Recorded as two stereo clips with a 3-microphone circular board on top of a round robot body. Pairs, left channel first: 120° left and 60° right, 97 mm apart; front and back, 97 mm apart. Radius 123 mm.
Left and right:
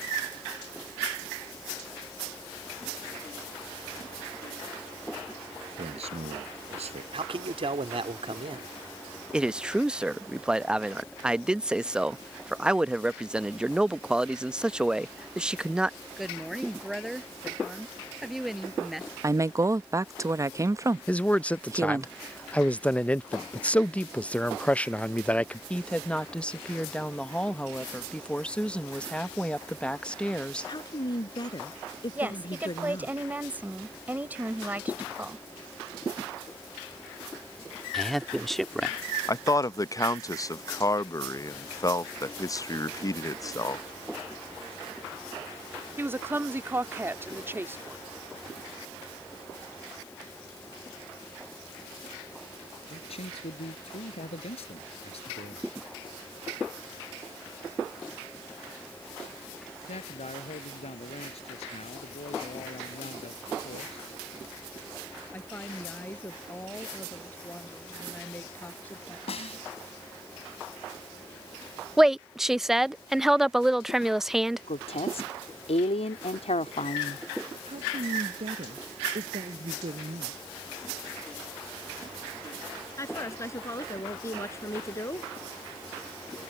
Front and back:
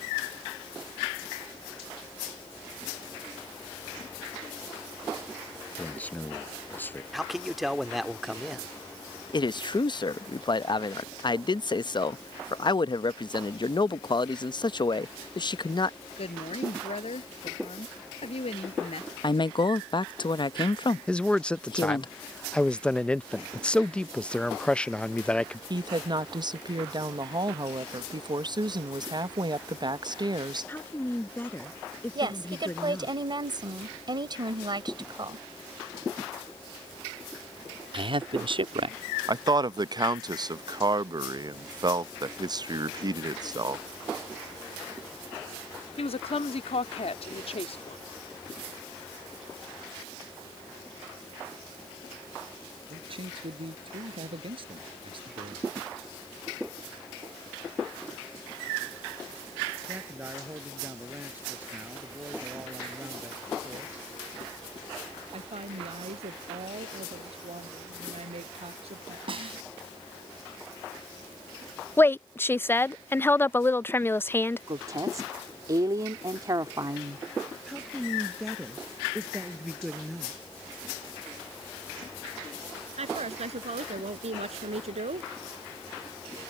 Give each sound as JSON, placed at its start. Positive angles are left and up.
{"t": 5.8, "sound": "a man speaking", "azimuth_deg": -75}
{"t": 7.1, "sound": "a man speaking", "azimuth_deg": -90}
{"t": 9.3, "sound": "a man speaking", "azimuth_deg": 20}
{"t": 16.2, "sound": "a woman speaking", "azimuth_deg": 30}
{"t": 19.2, "sound": "a woman speaking", "azimuth_deg": -10}
{"t": 21.1, "sound": "a man speaking", "azimuth_deg": 65}
{"t": 25.7, "sound": "a woman speaking", "azimuth_deg": -165}
{"t": 30.7, "sound": "a woman speaking", "azimuth_deg": 75}
{"t": 32.1, "sound": "a woman speaking", "azimuth_deg": -135}
{"t": 37.9, "sound": "a man speaking", "azimuth_deg": -150}
{"t": 39.3, "sound": "a man speaking", "azimuth_deg": 160}
{"t": 46.0, "sound": "a woman speaking", "azimuth_deg": 5}
{"t": 52.9, "sound": "a man speaking", "azimuth_deg": 145}
{"t": 59.9, "sound": "a man speaking", "azimuth_deg": 105}
{"t": 65.3, "sound": "a woman speaking", "azimuth_deg": -165}
{"t": 69.3, "sound": "a snare drum", "azimuth_deg": 145}
{"t": 72.0, "sound": "a woman speaking", "azimuth_deg": 20}
{"t": 74.7, "sound": "a woman speaking", "azimuth_deg": 125}
{"t": 77.7, "sound": "a woman speaking", "azimuth_deg": -90}
{"t": 83.0, "sound": "a woman speaking", "azimuth_deg": -175}